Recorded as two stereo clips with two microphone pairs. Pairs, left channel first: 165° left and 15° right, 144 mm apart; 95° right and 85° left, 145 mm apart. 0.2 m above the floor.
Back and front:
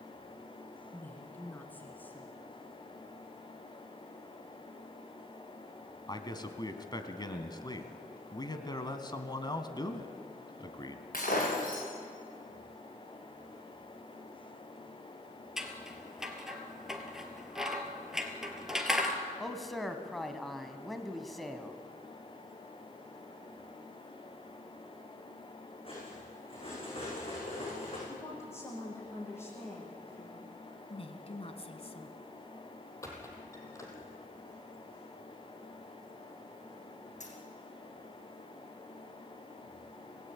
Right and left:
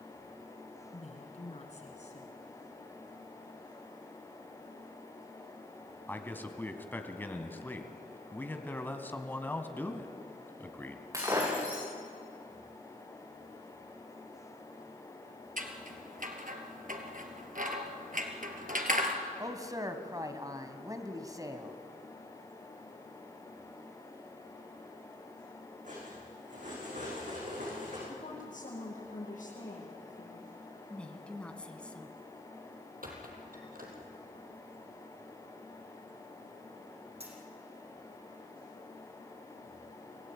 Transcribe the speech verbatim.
do not say so. I guess if we expect to get any sleep, we had better let someone else do it. Agreed. Oh, sir, cried I, when do we sail? I wanted someone to understand. Nay, do not say so.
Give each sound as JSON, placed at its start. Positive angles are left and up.
{"t": 0.9, "sound": "a woman speaking", "azimuth_deg": -120, "distance_m": 2.0}
{"t": 6.1, "sound": "a man speaking", "azimuth_deg": -160, "distance_m": 1.6}
{"t": 11.1, "sound": "breaking glass", "azimuth_deg": 155, "distance_m": 6.0}
{"t": 15.6, "sound": "scissors", "azimuth_deg": 70, "distance_m": 2.0}
{"t": 19.4, "sound": "a man speaking", "azimuth_deg": 70, "distance_m": 1.6}
{"t": 25.9, "sound": "cutlery clinking", "azimuth_deg": 115, "distance_m": 9.0}
{"t": 28.1, "sound": "a woman speaking", "azimuth_deg": -125, "distance_m": 9.0}
{"t": 30.9, "sound": "a woman speaking", "azimuth_deg": -175, "distance_m": 1.7}
{"t": 33.0, "sound": "a squeak", "azimuth_deg": 95, "distance_m": 4.0}
{"t": 37.2, "sound": "a dropped coin", "azimuth_deg": 130, "distance_m": 4.0}